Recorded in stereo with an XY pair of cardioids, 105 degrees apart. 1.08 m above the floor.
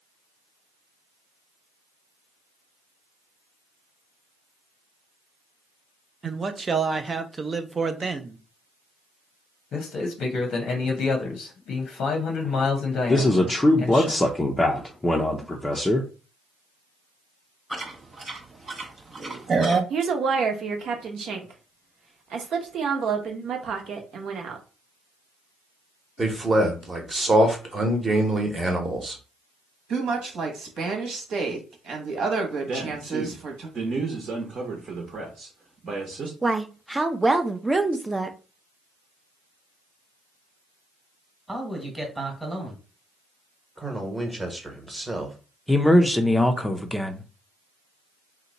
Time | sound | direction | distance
6.2 | a man speaking | 30° right | 0.5 m
9.7 | a man speaking | 65° left | 0.8 m
13.1 | a man speaking | 15° left | 0.5 m
17.7 | chewing | 35° right | 0.6 m
19.9 | a woman speaking | 60° right | 0.9 m
26.2 | a man speaking | 25° right | 1.0 m
29.9 | a woman speaking | 50° right | 1.1 m
32.7 | a man speaking | 45° right | 0.9 m
36.4 | a woman speaking | 15° right | 0.5 m
41.5 | a man speaking | 5° right | 1.3 m
43.8 | a man speaking | 15° right | 1.1 m
45.7 | a man speaking | 10° left | 0.6 m